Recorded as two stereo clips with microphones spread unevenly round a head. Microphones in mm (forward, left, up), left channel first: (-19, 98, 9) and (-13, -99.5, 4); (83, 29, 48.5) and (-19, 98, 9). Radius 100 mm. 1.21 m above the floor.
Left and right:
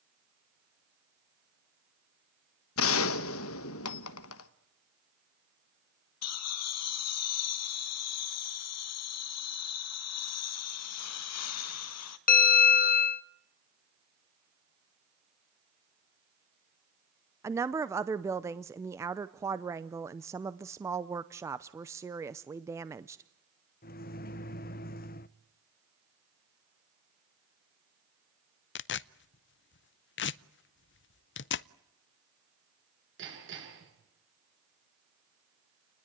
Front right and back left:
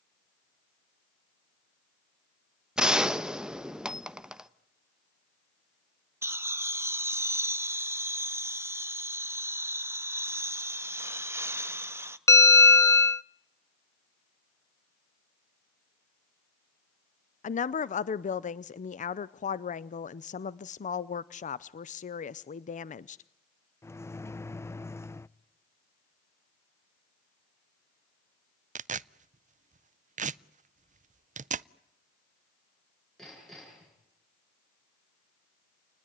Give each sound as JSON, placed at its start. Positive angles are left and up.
{"t": 2.8, "sound": "a gunshot", "azimuth_deg": 60, "distance_m": 1.2}
{"t": 6.2, "sound": "laughter", "azimuth_deg": 75, "distance_m": 1.9}
{"t": 12.3, "sound": "a bell", "azimuth_deg": 40, "distance_m": 0.7}
{"t": 17.4, "sound": "a woman speaking", "azimuth_deg": -20, "distance_m": 0.6}
{"t": 23.8, "sound": "a microwave", "azimuth_deg": 45, "distance_m": 0.7}
{"t": 28.8, "sound": "tearing paper", "azimuth_deg": 130, "distance_m": 0.5}
{"t": 33.2, "sound": "hammering", "azimuth_deg": -120, "distance_m": 8.5}